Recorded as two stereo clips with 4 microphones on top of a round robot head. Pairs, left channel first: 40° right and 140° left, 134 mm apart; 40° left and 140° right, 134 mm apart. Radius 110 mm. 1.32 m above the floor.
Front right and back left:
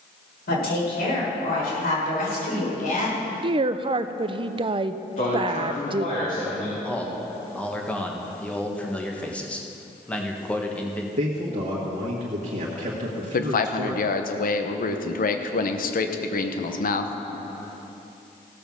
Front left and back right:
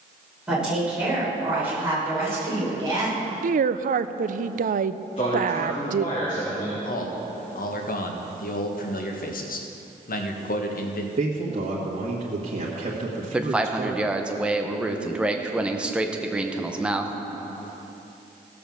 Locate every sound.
0.5 s a woman speaking: 55° right, 5.5 m; by 3.2 s 70° right, 6 m
3.4 s a woman speaking: 165° right, 0.5 m
5.2 s a man speaking: 10° right, 3.5 m
6.8 s a man speaking: 40° left, 1.7 m
11.2 s a man speaking: 175° left, 1.7 m
13.3 s a man speaking: 55° right, 1.1 m